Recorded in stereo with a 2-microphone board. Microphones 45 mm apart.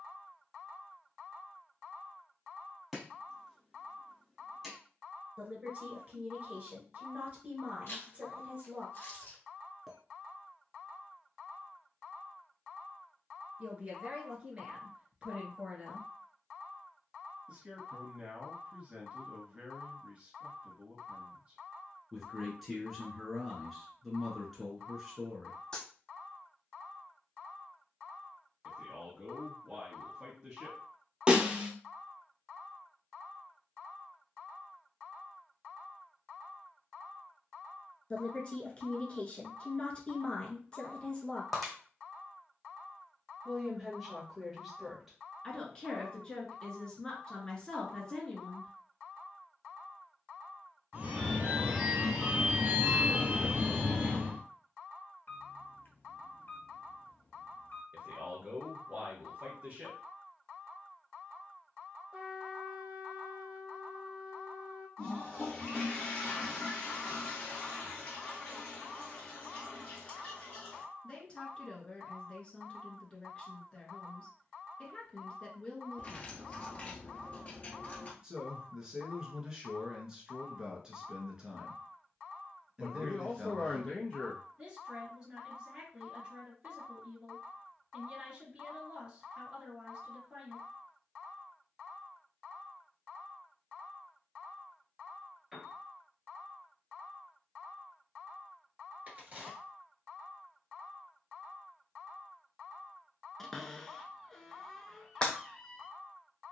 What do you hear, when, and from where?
2.9 s chopping: centre (ahead or behind), 1.5 m
5.4 s a woman speaking: 35° right (ahead or behind), 1.4 m
7.9 s a zipper: 50° left (ahead or behind), 1.6 m
9.9 s a clink: 5° right (ahead or behind), 0.9 m
13.6 s a woman speaking: 30° right (ahead or behind), 1.4 m
17.5 s a man speaking: 25° right (ahead or behind), 1.3 m
22.1 s a man speaking: centre (ahead or behind), 1.1 m
25.7 s a dropped coin: 20° left (ahead or behind), 1.3 m
28.6 s a man speaking: 15° right (ahead or behind), 1.3 m
31.3 s a snare drum: 25° right (ahead or behind), 0.8 m
38.1 s a woman speaking: 25° left (ahead or behind), 1.1 m
41.5 s breaking glass: 5° left (ahead or behind), 1.2 m
43.5 s a woman speaking: 5° right (ahead or behind), 1.7 m
45.4 s a woman speaking: 20° left (ahead or behind), 1.2 m
50.9 s a phone ringing: 45° right (ahead or behind), 1.6 m
55.3 s a camera shutter: 50° left (ahead or behind), 0.7 m
57.9 s a man speaking: 35° right (ahead or behind), 1.6 m
62.1 s a trumpet: 25° right (ahead or behind), 0.9 m
65.0 s a toilet flushing: 25° left (ahead or behind), 1.8 m
71.0 s a woman speaking: 25° left (ahead or behind), 1.2 m
76.0 s cutlery clinking: 30° left (ahead or behind), 1.1 m
78.2 s a man speaking: 15° right (ahead or behind), 1.1 m
82.8 s a man speaking: 25° left (ahead or behind), 1.1 m
84.6 s a woman speaking: 25° right (ahead or behind), 2 m
95.5 s a piano: 10° right (ahead or behind), 1.1 m
99.1 s a crack: 35° right (ahead or behind), 1.8 m
103.4 s a cupboard door: 10° left (ahead or behind), 0.5 m
105.2 s breaking glass: 20° left (ahead or behind), 1.2 m